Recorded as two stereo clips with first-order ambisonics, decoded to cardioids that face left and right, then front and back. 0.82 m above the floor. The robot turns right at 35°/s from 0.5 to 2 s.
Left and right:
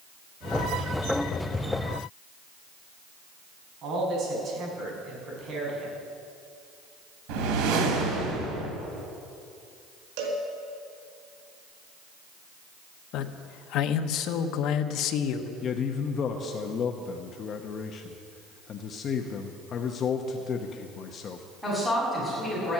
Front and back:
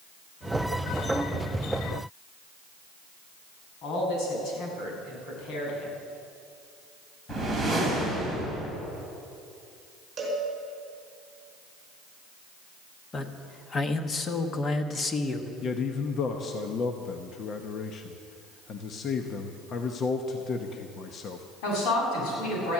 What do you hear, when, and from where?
3.8 s a man speaking: 40° right, 6 m
7.3 s a whoosh: 85° right, 3.5 m
10.2 s a cowbell: 105° right, 4.5 m
13.1 s a man speaking: 65° left, 1.1 m
15.6 s a man speaking: 45° left, 0.9 m
21.6 s a woman speaking: straight ahead, 7.5 m